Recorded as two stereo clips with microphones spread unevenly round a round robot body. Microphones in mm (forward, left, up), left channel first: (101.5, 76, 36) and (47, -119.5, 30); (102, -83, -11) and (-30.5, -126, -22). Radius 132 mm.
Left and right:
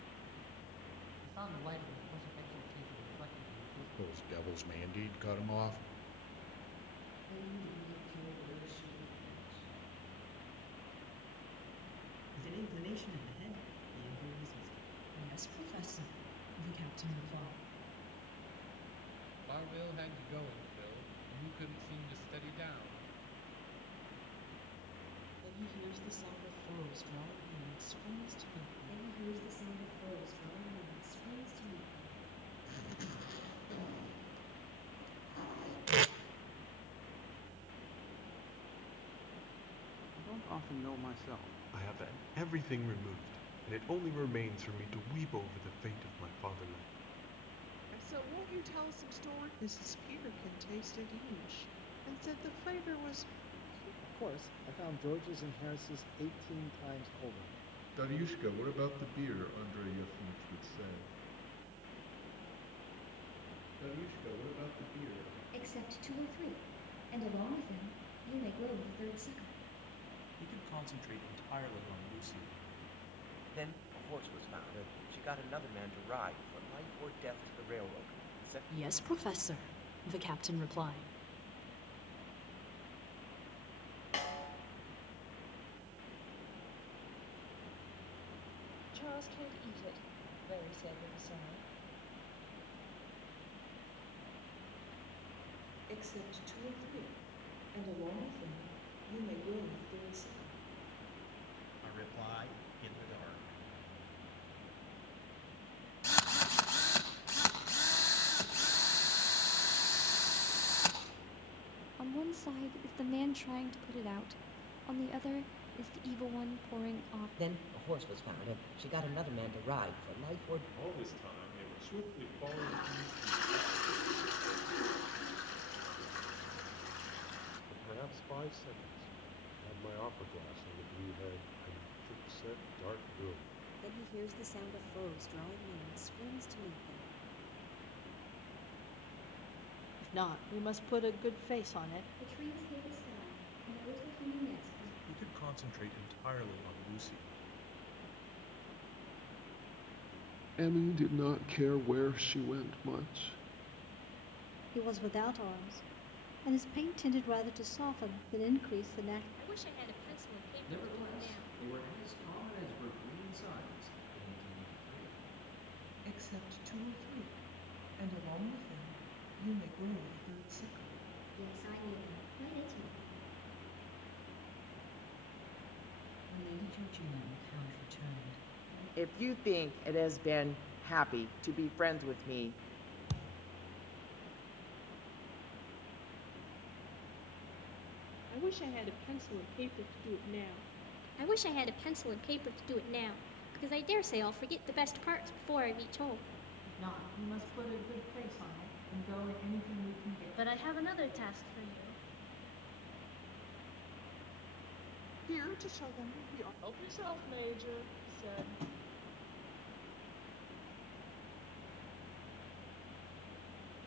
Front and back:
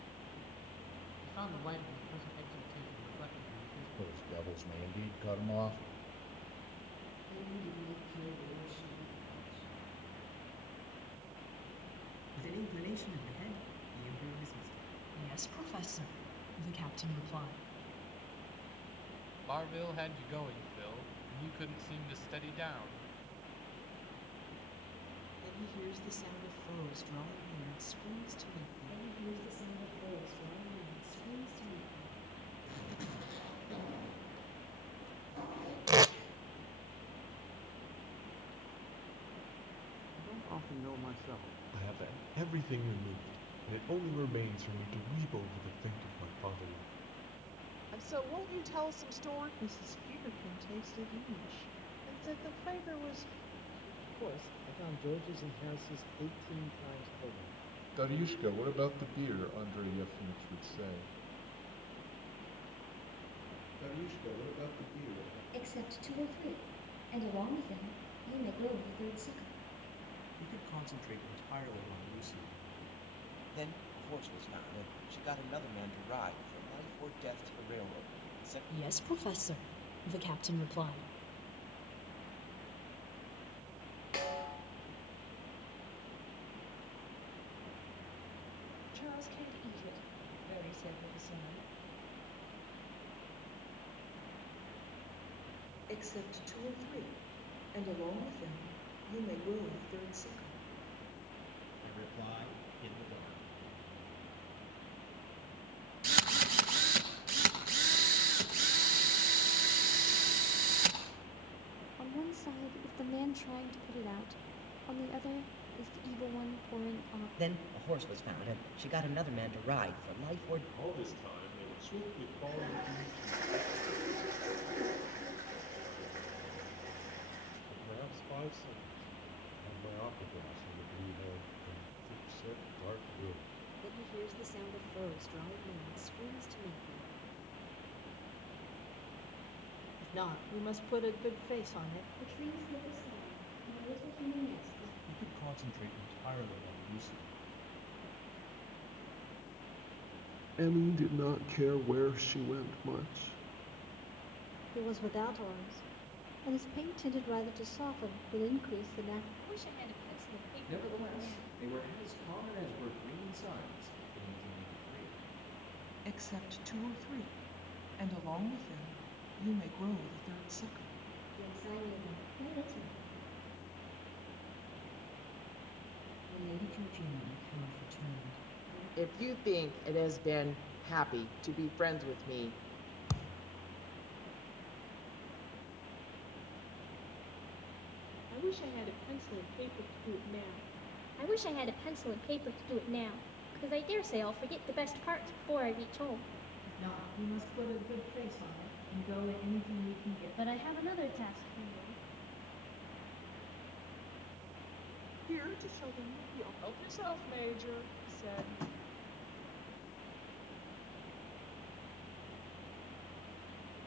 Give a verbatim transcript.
He found the light, but it wasn't actually taken reflectively. Those devils Mandy cut him off. With an inclination of the head, the Emperor dismissed him. Yes, Professor, the captain replied. Barville had you going, Phil, and you couldn't seem to steady down. Then he hears the sound of foes drawing near and springs to meet them. Then he hears the sound of foes drawing near and springs to meet them. I don't often know myself. I have had everything removed, and it only remains for me to weep over the fate of my fatherland. And so won't you tell us some stories? Missus Peterkin tasted each, and said the flavor was... Of course, I found George's and Harris's eighteen times over. Daryushka, what about the beer, Andrei Yefimych would say. Daryushka, what about the beer? Except two or three, and along with them, you may grow the third sucker. He could concentrate entirely on Lucy. Then a horse was found, and she got another man to ride for life or death to the railroad. And set yes, Professor, the captain replied. Charles can't eat it, Barry said with a sigh. Except two or three, and along with them, you may grow the third sucker. A reply in the dark. On one side is the man trying to put it out. On the other is the evil one pouring off. Then a horse was found, and she got another man to ride for life or... All this time, they were swiftly falling beneath the... For perhaps five seconds, I had my opera glass on the blue head and the thick-set dark bill. Then he hears the sound of foes drawing near and springs to meet them. If not, we must put a good face on it. The trees hid the sky, and the little human nest was... He could concentrate entirely on Lucy. Emmy did not care where she went much. He was without arms, and his paint tended rather to soften than increase the natural... I wish I had a put some more paper Nevertheless, there. They were as common as were green suns in eighteen eighty-three. Except two or three, and along with them, you may grow the third sucker. Yes, I knew them quite intimately. When Lady Georgina and Count returned... If you think it has been happy to be friends with me... I wish I had a pencil and paper to do it now. I wish I had a pencil and paper to do it now, because I dare say I'll forget the best parts before I reach home. If not, we must put a good face on it and go to anything we can get. But I have another task for you. Here to show them the art. Help yourself, Major, he said.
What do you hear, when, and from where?
1.2 s a man speaking: 35° right, 4.5 m
4.0 s a man speaking: 85° left, 1.1 m
7.3 s a woman speaking: 50° left, 8.5 m
12.4 s a man speaking: 55° right, 6.5 m
15.2 s a woman speaking: 65° right, 4 m
19.5 s a man speaking: 75° right, 2 m
25.4 s a woman speaking: 40° right, 3 m
28.9 s a woman speaking: 15° right, 6.5 m
32.7 s a zipper: 35° left, 4.5 m
35.9 s tape being pulled: 100° right, 0.8 m
40.2 s a man speaking: 165° left, 0.8 m
41.7 s a man speaking: 160° left, 1.4 m
47.9 s a woman speaking: 110° right, 1.2 m
49.6 s a woman speaking: 105° left, 1.1 m
54.0 s a man speaking: 30° left, 0.9 m
58.0 s a man speaking: 120° right, 1.7 m
63.8 s a man speaking: 25° right, 7.5 m
65.5 s a woman speaking: 30° left, 7 m
70.4 s a man speaking: 25° left, 3 m
73.5 s a man speaking: 25° right, 2.0 m
78.7 s a woman speaking: 20° right, 1.5 m
84.1 s a snare drum: 20° left, 5 m
88.9 s a woman speaking: 10° left, 3 m
95.9 s a woman speaking: 50° right, 6 m
101.8 s a man speaking: 50° left, 3.5 m
106.0 s a drill: 155° left, 1.7 m
112.0 s a woman speaking: 20° right, 0.7 m
117.4 s a man speaking: 165° right, 1.7 m
120.8 s a man speaking: 15° right, 8 m
122.5 s a toilet flushing: 120° left, 1.2 m
127.7 s a man speaking: 10° left, 2 m
133.8 s a woman speaking: 130° left, 1.0 m
140.0 s a woman speaking: 35° left, 0.9 m
142.2 s a woman speaking: 15° right, 9 m
145.1 s a man speaking: 75° left, 1.9 m
150.6 s a woman speaking: 175° right, 0.7 m
154.8 s a woman speaking: 75° left, 1.1 m
159.4 s a woman speaking: 60° left, 2 m
160.7 s a man speaking: 10° left, 7 m
166.1 s a woman speaking: 70° right, 3 m
171.3 s a woman speaking: 40° left, 8.5 m
176.3 s a woman speaking: 45° left, 4 m
179.0 s a woman speaking: 15° left, 0.7 m
183.1 s a thud: 50° right, 0.6 m
188.3 s a woman speaking: 60° left, 1.7 m
191.2 s a woman speaking: 100° left, 1.3 m
196.7 s a woman speaking: 10° right, 5 m
200.4 s a woman speaking: 75° left, 1.8 m
205.3 s a woman speaking: 140° left, 1.3 m
206.6 s a woman speaking: 40° right, 2.5 m
208.4 s tapping: 50° right, 3.5 m